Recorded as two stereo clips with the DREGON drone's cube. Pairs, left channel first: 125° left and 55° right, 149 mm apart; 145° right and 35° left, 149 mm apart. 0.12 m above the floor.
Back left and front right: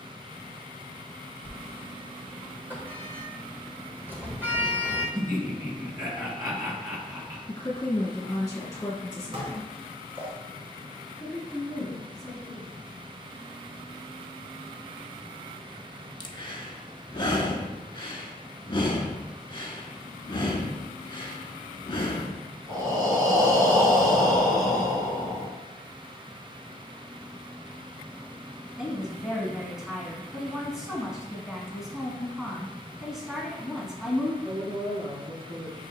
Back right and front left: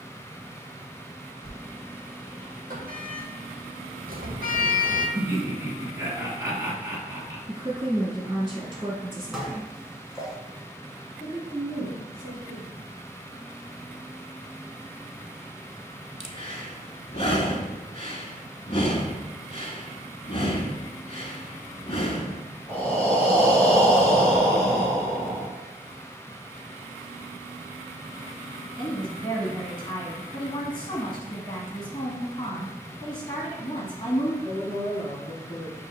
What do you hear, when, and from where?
1.4 s a sliding door: 20° left, 1.5 m
5.2 s laughter: 10° right, 1.3 m
7.5 s a woman speaking: 70° left, 1.6 m
9.3 s dishes clattering: 50° right, 1.2 m
11.2 s a woman speaking: 40° left, 1.4 m
16.2 s breathing: 175° left, 0.6 m
22.7 s breathing: 110° right, 1.3 m
28.8 s a woman speaking: 140° right, 1.4 m
34.4 s a woman speaking: 70° right, 1.4 m